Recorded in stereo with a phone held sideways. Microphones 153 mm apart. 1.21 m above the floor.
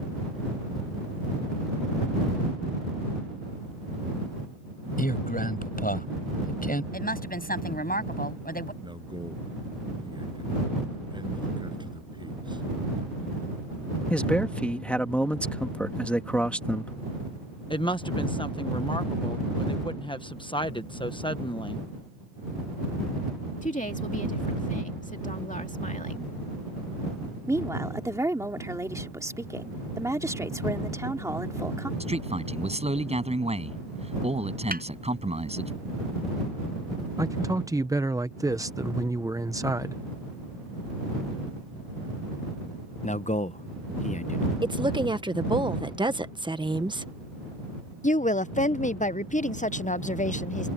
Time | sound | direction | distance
5.0 | a man speaking | 75° left (ahead or behind) | ?
6.9 | a woman speaking | 90° left | ?
8.8 | a man speaking | 30° right (ahead or behind) | ?
14.1 | a man speaking | 5° left (ahead or behind) | ?
17.7 | a woman speaking | 35° left (ahead or behind) | ?
23.6 | a woman speaking | 60° left (ahead or behind) | ?
27.5 | a woman speaking | 20° right (ahead or behind) | ?
32.0 | a man speaking | 45° right (ahead or behind) | ?
34.7 | a snare drum | 90° right | ?
37.2 | a man speaking | 25° right (ahead or behind) | ?
43.0 | a man speaking | 55° left (ahead or behind) | ?
44.6 | a woman speaking | 30° right (ahead or behind) | ?
48.0 | a woman speaking | 60° left (ahead or behind) | ?